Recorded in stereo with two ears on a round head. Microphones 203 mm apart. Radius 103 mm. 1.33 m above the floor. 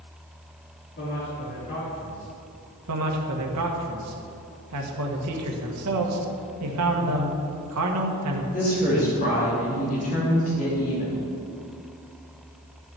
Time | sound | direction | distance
1.0 | a man speaking | 50° left (ahead or behind) | 3.5 m
2.9 | a man speaking | 80° right | 1.5 m
8.5 | a woman speaking | 40° left (ahead or behind) | 3 m